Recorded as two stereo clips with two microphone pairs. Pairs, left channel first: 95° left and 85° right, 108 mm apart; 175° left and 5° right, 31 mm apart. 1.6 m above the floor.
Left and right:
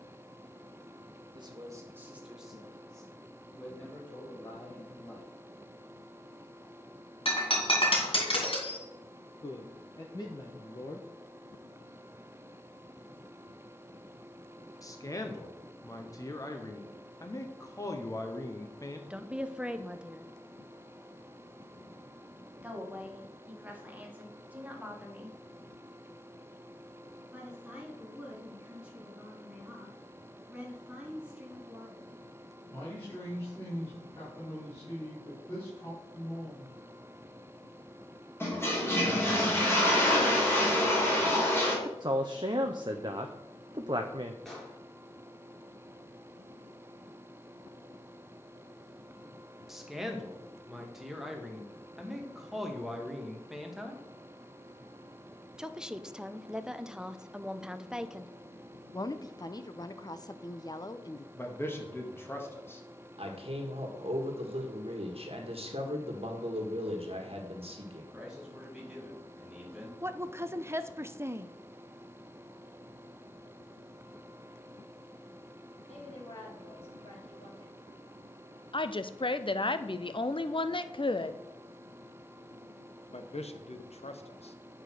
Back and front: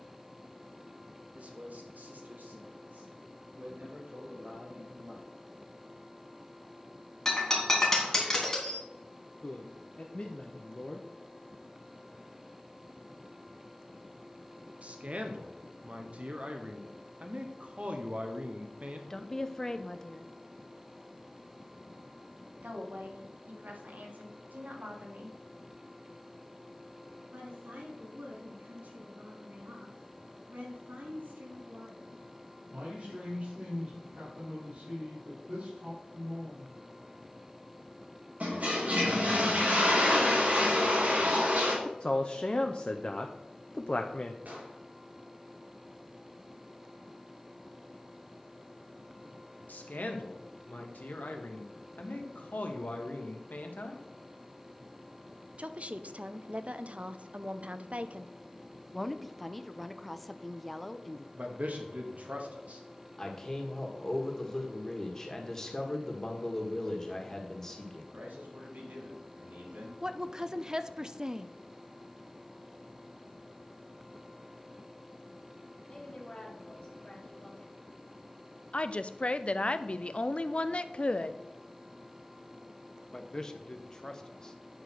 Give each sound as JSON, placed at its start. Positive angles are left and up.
{"t": 1.3, "sound": "a man speaking", "azimuth_deg": -40, "distance_m": 1.8}
{"t": 7.2, "sound": "breaking glass", "azimuth_deg": 105, "distance_m": 2.5}
{"t": 9.4, "sound": "a man speaking", "azimuth_deg": 135, "distance_m": 0.8}
{"t": 14.8, "sound": "a man speaking", "azimuth_deg": 35, "distance_m": 0.9}
{"t": 19.1, "sound": "a woman speaking", "azimuth_deg": -145, "distance_m": 0.5}
{"t": 22.6, "sound": "a woman speaking", "azimuth_deg": -10, "distance_m": 2.0}
{"t": 27.3, "sound": "a woman speaking", "azimuth_deg": -5, "distance_m": 3.5}
{"t": 32.7, "sound": "a man speaking", "azimuth_deg": 40, "distance_m": 4.5}
{"t": 38.4, "sound": "a toilet flushing", "azimuth_deg": 30, "distance_m": 3.0}
{"t": 41.9, "sound": "a man speaking", "azimuth_deg": -130, "distance_m": 0.7}
{"t": 44.5, "sound": "an explosion", "azimuth_deg": 10, "distance_m": 4.0}
{"t": 49.7, "sound": "a man speaking", "azimuth_deg": -170, "distance_m": 1.5}
{"t": 55.6, "sound": "a woman speaking", "azimuth_deg": -5, "distance_m": 0.5}
{"t": 58.9, "sound": "a woman speaking", "azimuth_deg": 90, "distance_m": 0.5}
{"t": 61.4, "sound": "a man speaking", "azimuth_deg": 30, "distance_m": 1.7}
{"t": 63.2, "sound": "a man speaking", "azimuth_deg": -110, "distance_m": 1.7}
{"t": 68.1, "sound": "a man speaking", "azimuth_deg": 0, "distance_m": 3.5}
{"t": 70.0, "sound": "a woman speaking", "azimuth_deg": -45, "distance_m": 0.5}
{"t": 75.9, "sound": "a woman speaking", "azimuth_deg": 115, "distance_m": 3.0}
{"t": 78.7, "sound": "a woman speaking", "azimuth_deg": 135, "distance_m": 0.6}
{"t": 83.1, "sound": "a man speaking", "azimuth_deg": 110, "distance_m": 1.0}